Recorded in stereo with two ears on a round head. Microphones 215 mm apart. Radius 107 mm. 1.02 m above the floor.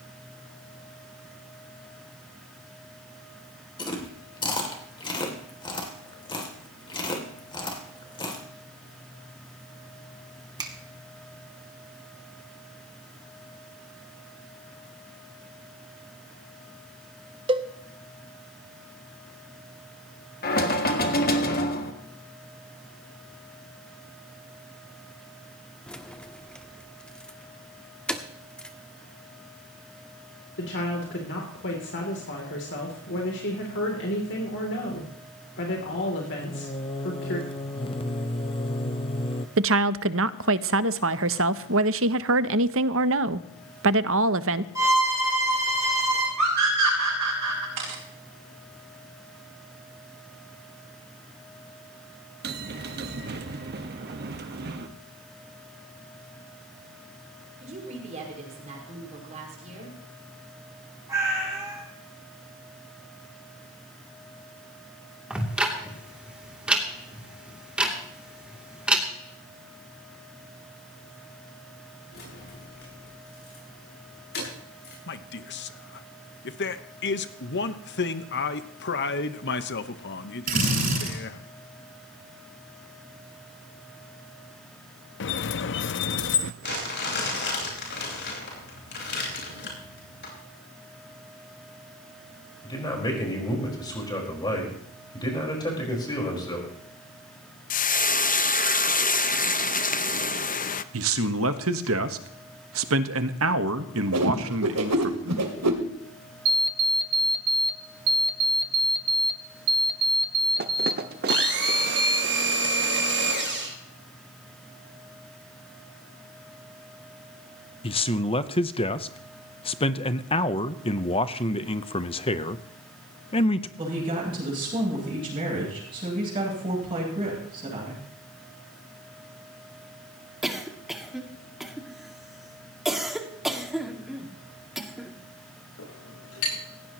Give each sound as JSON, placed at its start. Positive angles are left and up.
{"t": 3.8, "sound": "chewing", "side_deg": 20, "distance_m": 3.0}
{"t": 10.6, "sound": "a finger snap", "side_deg": -20, "distance_m": 1.8}
{"t": 17.5, "sound": "a cowbell", "side_deg": -20, "distance_m": 1.0}
{"t": 20.4, "sound": "knocking", "side_deg": 40, "distance_m": 1.7}
{"t": 25.9, "sound": "keys jangling", "side_deg": 5, "distance_m": 1.2}
{"t": 30.6, "sound": "a woman speaking", "side_deg": 55, "distance_m": 3.0}
{"t": 36.4, "sound": "singing", "side_deg": 25, "distance_m": 0.6}
{"t": 39.6, "sound": "a woman speaking", "side_deg": -60, "distance_m": 0.7}
{"t": 44.8, "sound": "a violin", "side_deg": -15, "distance_m": 5.0}
{"t": 46.4, "sound": "a scream", "side_deg": -85, "distance_m": 4.0}
{"t": 47.8, "sound": "a camera shutter", "side_deg": -85, "distance_m": 5.0}
{"t": 52.4, "sound": "a bell", "side_deg": -45, "distance_m": 1.4}
{"t": 57.6, "sound": "a woman speaking", "side_deg": -35, "distance_m": 5.5}
{"t": 61.1, "sound": "a cat meowing", "side_deg": -15, "distance_m": 8.0}
{"t": 65.3, "sound": "ticking", "side_deg": -5, "distance_m": 3.0}
{"t": 72.1, "sound": "keys jangling", "side_deg": 50, "distance_m": 8.5}
{"t": 75.1, "sound": "a man speaking", "side_deg": 50, "distance_m": 1.0}
{"t": 80.5, "sound": "a drill", "side_deg": -40, "distance_m": 9.0}
{"t": 85.2, "sound": "a squeak", "side_deg": 55, "distance_m": 0.5}
{"t": 86.6, "sound": "crumpling", "side_deg": 50, "distance_m": 5.0}
{"t": 92.6, "sound": "a man speaking", "side_deg": 20, "distance_m": 4.5}
{"t": 97.7, "sound": "frying", "side_deg": 35, "distance_m": 0.6}
{"t": 100.9, "sound": "a man speaking", "side_deg": -65, "distance_m": 1.2}
{"t": 104.1, "sound": "a whoosh", "side_deg": -85, "distance_m": 2.5}
{"t": 106.5, "sound": "an alarm clock", "side_deg": -45, "distance_m": 0.9}
{"t": 111.3, "sound": "a blender", "side_deg": -55, "distance_m": 1.8}
{"t": 117.8, "sound": "a man speaking", "side_deg": 25, "distance_m": 0.7}
{"t": 123.8, "sound": "a woman speaking", "side_deg": -25, "distance_m": 9.5}
{"t": 130.4, "sound": "a cough", "side_deg": 0, "distance_m": 2.0}
{"t": 135.8, "sound": "a clink", "side_deg": 75, "distance_m": 9.5}